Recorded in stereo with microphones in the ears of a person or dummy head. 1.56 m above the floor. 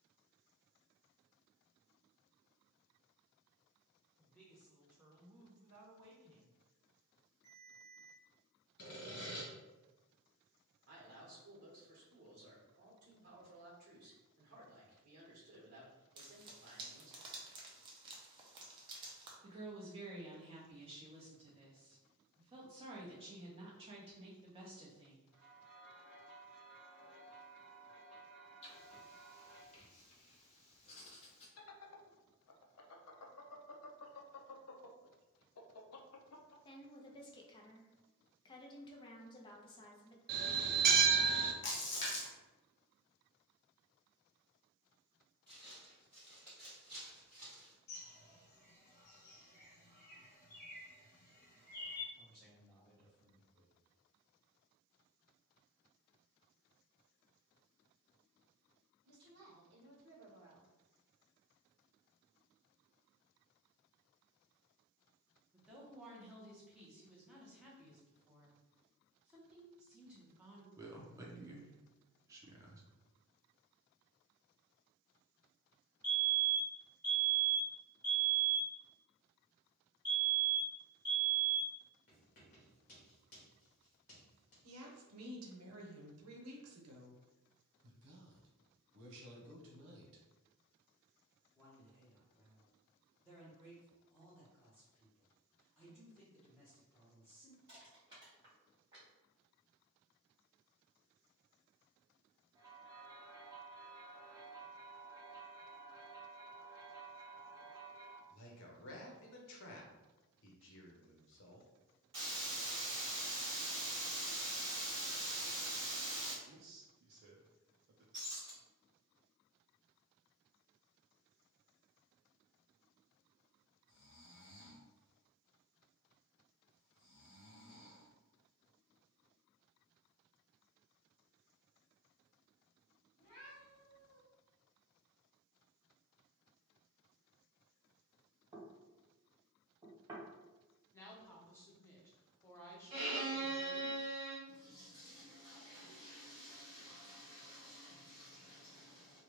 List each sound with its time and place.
4.2 s a woman speaking: 10° left (ahead or behind), 1.2 m; by 6.6 s 70° right (ahead or behind), 1.0 m
7.4 s a ringtone: 65° left (ahead or behind), 1.5 m
8.8 s sawing: 45° left (ahead or behind), 2.0 m
10.9 s a man speaking: 55° right (ahead or behind), 1.4 m
16.2 s frying: 25° right (ahead or behind), 0.6 m
19.4 s a woman speaking: 25° right (ahead or behind), 1.0 m
25.3 s a bell: 5° left (ahead or behind), 1.4 m
28.6 s writing: 35° left (ahead or behind), 1.0 m
31.6 s laughter: 85° left, 0.6 m
36.6 s a woman speaking: 25° left (ahead or behind), 0.6 m
40.3 s a bell: 50° right (ahead or behind), 0.5 m
41.6 s a splash: 65° left (ahead or behind), 1.5 m
45.5 s footsteps: 10° left (ahead or behind), 1.6 m; by 47.7 s centre (ahead or behind), 2 m
47.9 s a bird: 50° left (ahead or behind), 0.8 m
52.1 s a man speaking: 10° right (ahead or behind), 1.6 m
59.0 s a woman speaking: 55° right (ahead or behind), 1.3 m
65.5 s a woman speaking: 5° right (ahead or behind), 0.9 m
70.8 s a man speaking: 15° right (ahead or behind), 0.6 m
76.0 s a fire alarm: 10° right (ahead or behind), 1.6 m
82.1 s writing: 40° left (ahead or behind), 1.1 m
84.6 s a woman speaking: 85° right, 0.9 m
87.8 s a man speaking: 65° right (ahead or behind), 1.0 m
91.5 s a man speaking: 5° left (ahead or behind), 0.8 m
97.7 s crushing: 20° right (ahead or behind), 1.3 m
102.5 s a bell: 15° right (ahead or behind), 0.7 m
108.3 s a man speaking: 65° left (ahead or behind), 0.8 m
112.1 s a hiss: 30° right (ahead or behind), 1.3 m
116.5 s a man speaking: 55° right (ahead or behind), 0.5 m
118.1 s breaking glass: centre (ahead or behind), 1.0 m
123.9 s snoring: 60° left (ahead or behind), 1.0 m
133.2 s a cat meowing: 20° left (ahead or behind), 0.9 m
138.5 s knocking: 20° right (ahead or behind), 0.8 m
140.9 s a woman speaking: 15° left (ahead or behind), 0.8 m
142.9 s a violin: 25° right (ahead or behind), 1.3 m
144.5 s a toilet flushing: 25° left (ahead or behind), 1.5 m